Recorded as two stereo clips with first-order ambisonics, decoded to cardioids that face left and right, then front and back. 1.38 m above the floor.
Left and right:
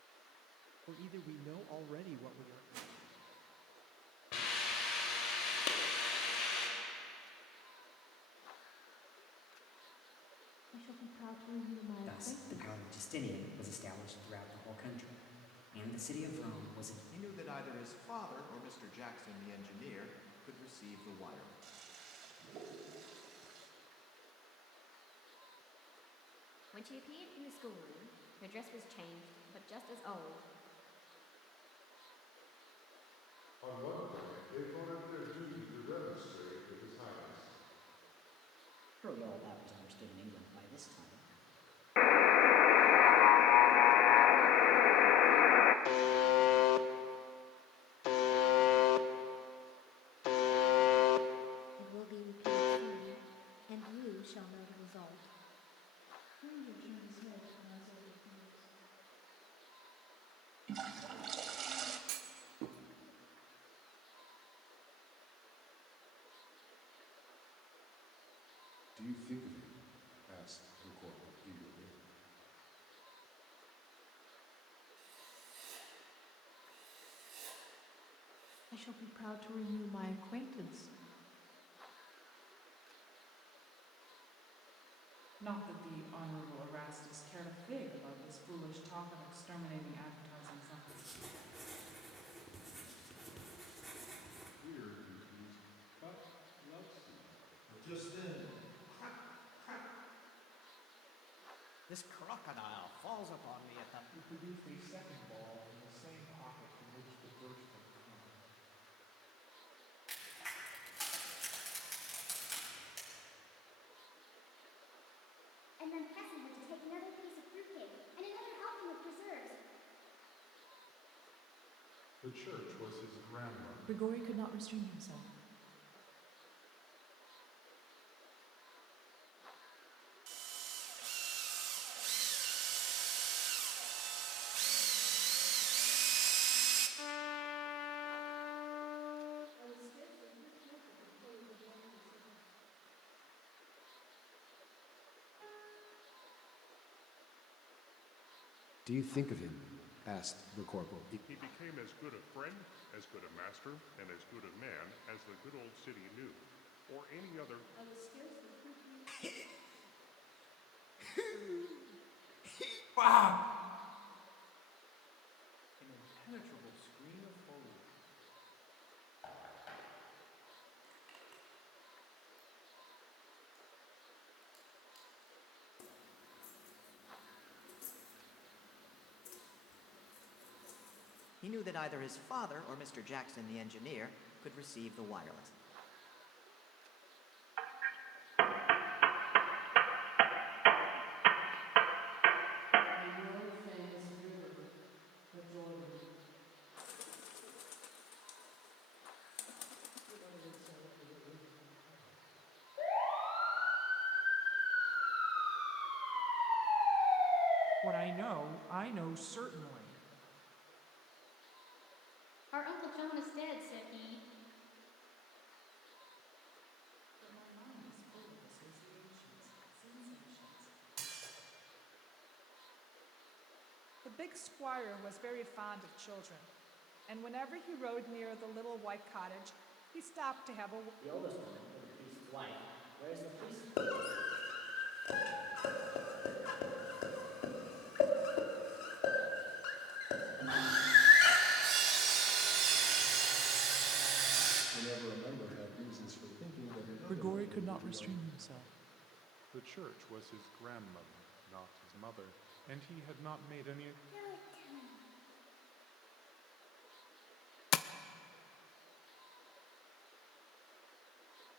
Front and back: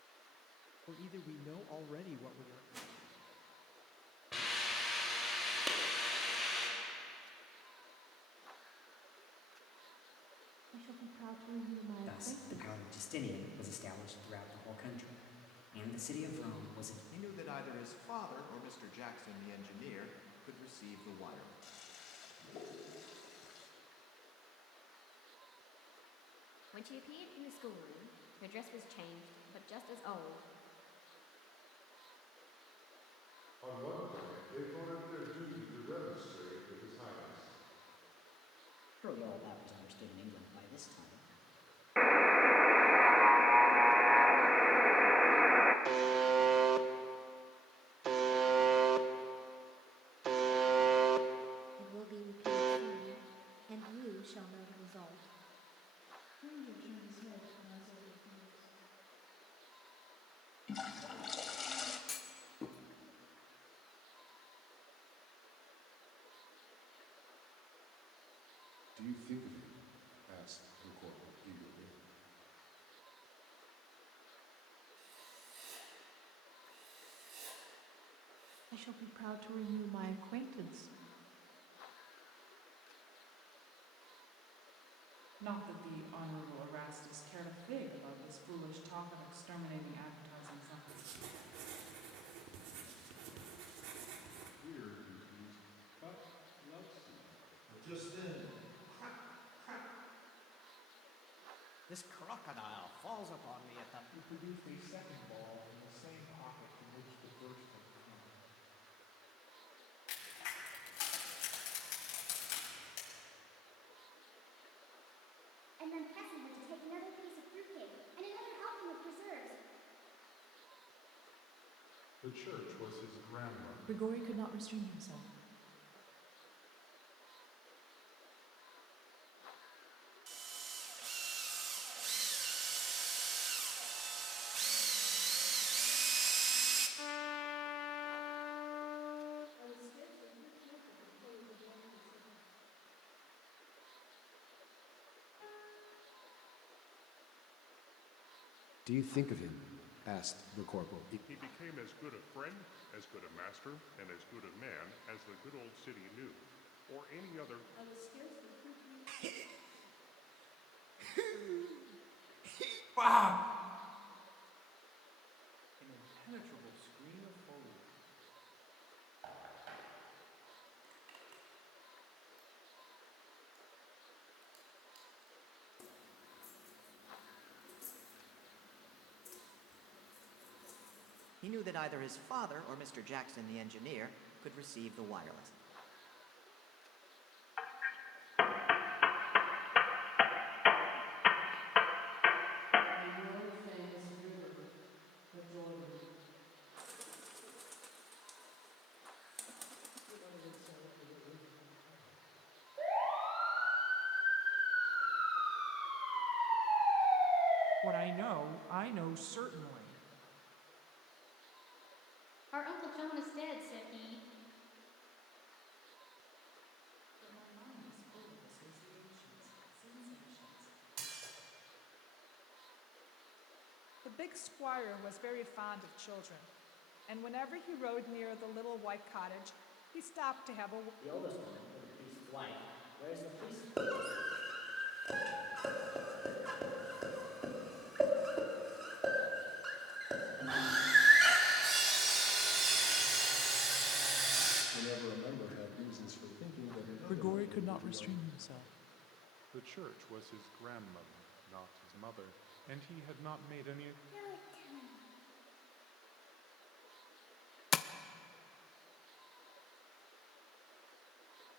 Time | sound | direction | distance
0.9 | a man speaking | 70° right | 0.9 m
2.7 | a whoosh | 105° right | 2.5 m
4.3 | a hiss | 90° left | 6.5 m
5.7 | a clap | 105° left | 2.5 m
10.7 | a woman speaking | 140° left | 1.6 m
12.1 | a man speaking | 40° left | 3 m
17.1 | a man speaking | 25° left | 1.8 m
21.6 | a toilet flushing | 45° right | 2.5 m
26.7 | a woman speaking | 15° left | 1.5 m
33.6 | a man speaking | 95° left | 4.5 m
39.0 | a man speaking | 25° right | 3 m
42.0 | a buzzer | 90° left | 0.9 m
45.9 | a buzzer | 120° left | 1.1 m
51.8 | a woman speaking | 110° left | 1.6 m
56.4 | a woman speaking | 65° left | 3 m
60.7 | a toilet flushing | 55° right | 1.4 m
62.1 | a clunk | 70° right | 1.2 m
69.0 | a man speaking | straight behind | 2.5 m
75.0 | writing | 140° right | 5.5 m
78.7 | a woman speaking | 170° left | 1.6 m
85.4 | a woman speaking | 165° right | 3.5 m
90.9 | writing | 175° right | 3 m
94.6 | a man speaking | 55° left | 2.5 m
97.7 | a man speaking | 135° left | 9.5 m
101.9 | a man speaking | 70° left | 1.4 m
104.1 | a man speaking | 5° right | 3 m
110.1 | a crack | 5° left | 7.5 m
115.8 | a woman speaking | 135° left | 4 m
122.2 | a man speaking | 30° left | 5.5 m
123.9 | a woman speaking | 130° right | 1.9 m
130.3 | a drill | 120° right | 1.6 m
137.0 | a trumpet | 45° left | 0.7 m
139.6 | a woman speaking | 30° right | 4.5 m
145.4 | a piano | 30° right | 5.5 m
148.9 | a man speaking | 25° left | 0.8 m
151.3 | a man speaking | 55° left | 1.0 m
157.8 | a woman speaking | 35° left | 3.5 m
159.1 | a gasp | 165° left | 0.8 m
163.0 | a shout | 90° left | 1.2 m
165.8 | a man speaking | 140° left | 2 m
169.2 | knocking | 150° left | 6 m
170.8 | a zipper | 170° right | 4.5 m
175.8 | keys jangling | 65° left | 2.5 m
181.4 | a man speaking | 155° left | 1.0 m
187.6 | hammering | 65° right | 1.2 m
193.0 | a woman speaking | 140° right | 8.5 m
196.8 | a bird | 95° left | 1.5 m
200.1 | a man speaking | 30° left | 4.5 m
202.8 | a siren | 115° left | 7 m
207.8 | a woman speaking | 165° right | 1.0 m
212.5 | a woman speaking | 70° left | 3.5 m
217.2 | a woman speaking | 125° right | 5 m
221.0 | dishes clattering | 140° right | 3.5 m
224.1 | a woman speaking | 20° right | 0.8 m
231.0 | a man speaking | 45° right | 4 m
233.8 | a scream | 105° left | 4 m
240.4 | sawing | 125° right | 5 m
244.7 | a man speaking | 5° left | 2.5 m
247.1 | a woman speaking | 25° right | 0.6 m
249.5 | a man speaking | 145° right | 0.8 m
254.1 | a child speaking | 50° left | 2.5 m
257.7 | tapping | 60° left | 0.6 m